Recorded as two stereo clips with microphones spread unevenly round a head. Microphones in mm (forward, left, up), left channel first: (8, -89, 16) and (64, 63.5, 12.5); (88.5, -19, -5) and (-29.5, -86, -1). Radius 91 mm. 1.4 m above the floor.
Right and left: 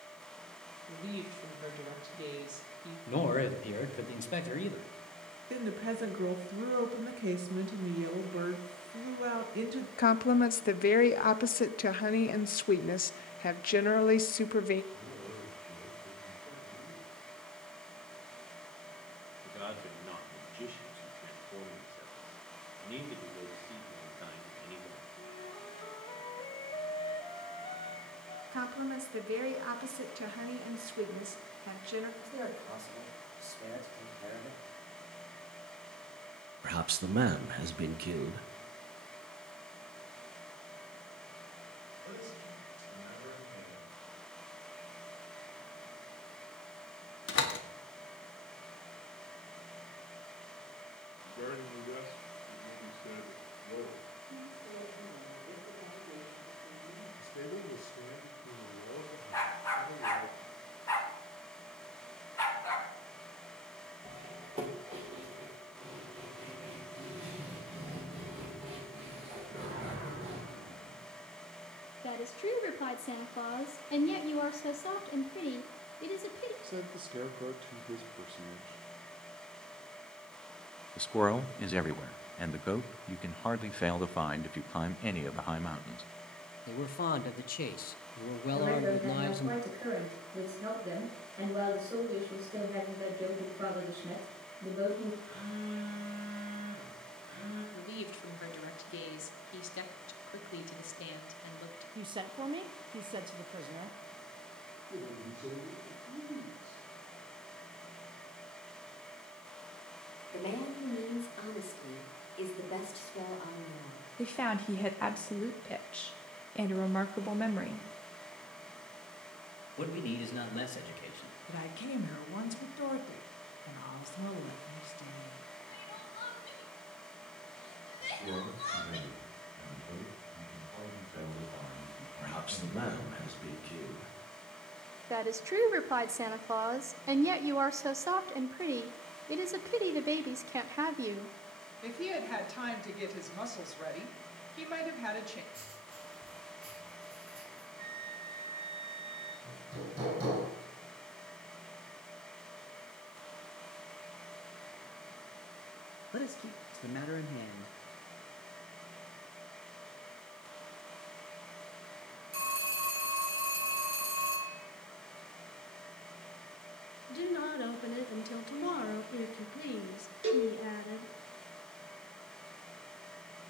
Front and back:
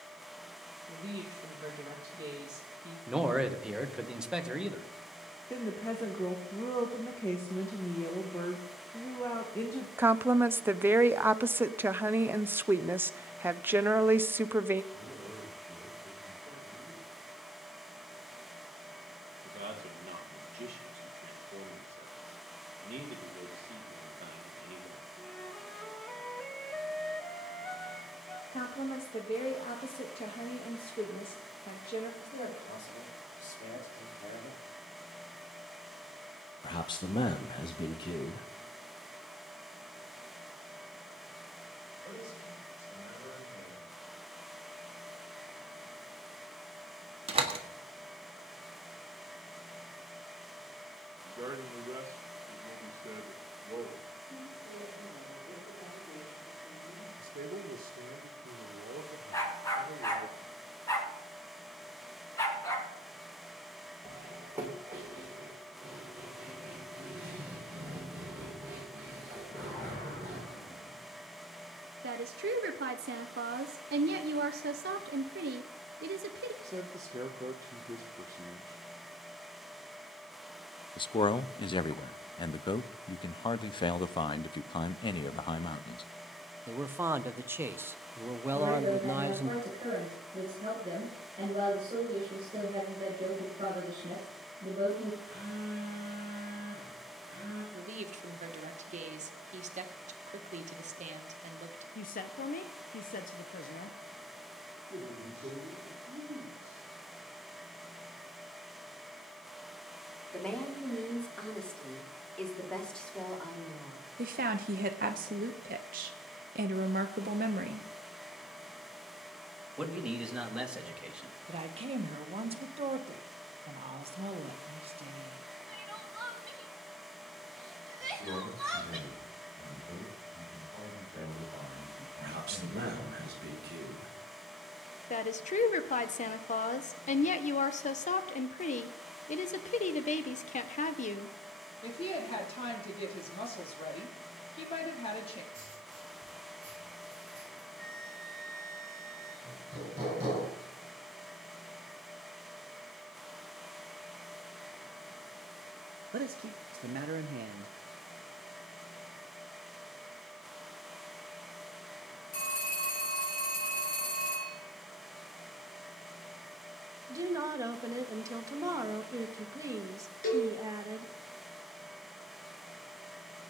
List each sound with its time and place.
0.9 s a woman speaking: 140° left, 2 m
3.1 s a man speaking: 65° right, 1.5 m
5.5 s a woman speaking: 110° left, 1.5 m
10.0 s a woman speaking: 75° right, 0.6 m
14.9 s a man speaking: 140° left, 6.5 m
19.4 s a man speaking: 150° left, 1.5 m
25.2 s a flute: 55° right, 1.3 m
28.5 s a woman speaking: 95° left, 1.4 m
32.2 s a man speaking: straight ahead, 4 m
36.6 s a man speaking: 90° left, 0.5 m
42.0 s a man speaking: 100° left, 7 m
47.3 s a door slam: 105° right, 1.6 m
51.2 s a man speaking: 80° right, 1.7 m
54.3 s a woman speaking: 115° left, 3.5 m
57.2 s a man speaking: 125° right, 1.5 m
59.3 s a dog barking: 35° right, 4.5 m
64.0 s cutlery clinking: 130° left, 2.5 m
69.5 s a whoosh: 110° left, 9 m
72.0 s a woman speaking: 170° right, 0.7 m
76.6 s a man speaking: 135° left, 1.0 m
81.0 s a man speaking: 25° right, 0.6 m
86.7 s a man speaking: 75° right, 0.9 m
88.5 s a woman speaking: 140° left, 6 m
95.2 s a phone buzzing: 100° left, 8.5 m
97.7 s a woman speaking: 115° right, 1.5 m
102.0 s a woman speaking: 10° left, 0.8 m
104.9 s a man speaking: 140° left, 3.5 m
110.3 s a woman speaking: 55° right, 3 m
114.2 s a woman speaking: 165° left, 0.7 m
119.8 s a man speaking: 65° right, 2 m
121.5 s a woman speaking: 105° right, 1.4 m
125.7 s crying: 55° right, 5.5 m
128.0 s a man speaking: 125° left, 5.5 m
132.2 s a man speaking: 165° left, 1.8 m
135.1 s a woman speaking: 5° right, 1.0 m
141.8 s a woman speaking: 20° right, 2.5 m
145.5 s writing: 135° left, 5 m
147.8 s a flute: 115° left, 3.5 m
149.4 s hammering: 135° left, 7.5 m
156.1 s a man speaking: 145° right, 0.6 m
162.3 s a phone ringing: 10° left, 5.5 m
167.1 s a woman speaking: 85° right, 1.5 m
170.2 s a cowbell: 20° left, 3.5 m